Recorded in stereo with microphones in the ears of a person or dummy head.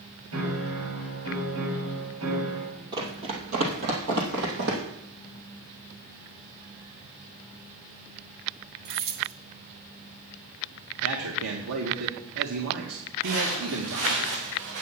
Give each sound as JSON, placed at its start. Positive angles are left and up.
{"t": 0.3, "sound": "a piano", "side_deg": -75, "distance_m": 7.0}
{"t": 2.9, "sound": "running footsteps", "side_deg": -25, "distance_m": 2.0}
{"t": 8.8, "sound": "keys jangling", "side_deg": -80, "distance_m": 1.3}
{"t": 11.0, "sound": "a man speaking", "side_deg": -75, "distance_m": 1.4}
{"t": 13.2, "sound": "footsteps", "side_deg": -75, "distance_m": 5.5}